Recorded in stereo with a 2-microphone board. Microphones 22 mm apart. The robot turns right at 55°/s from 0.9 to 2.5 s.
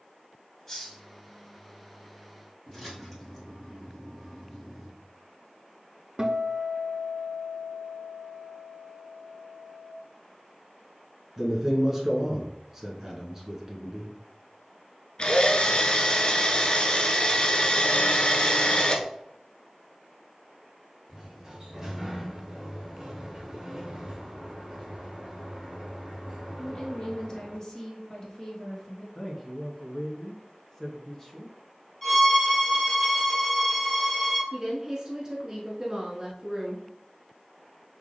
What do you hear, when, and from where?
0.7 s a hiss: 15° left (ahead or behind), 1.5 m; by 1.0 s 20° left (ahead or behind), 1.5 m
2.7 s a splash: 5° left (ahead or behind), 1.7 m
6.2 s a guitar: 30° right (ahead or behind), 0.6 m
11.4 s a man speaking: 20° right (ahead or behind), 1.2 m
15.2 s a drill: 40° left (ahead or behind), 0.6 m
21.1 s a sliding door: 30° right (ahead or behind), 2.0 m
26.6 s a woman speaking: 35° left (ahead or behind), 1.7 m
29.1 s a man speaking: 20° left (ahead or behind), 1.3 m
32.0 s a violin: 10° left (ahead or behind), 2.0 m
34.5 s a woman speaking: 20° right (ahead or behind), 1.1 m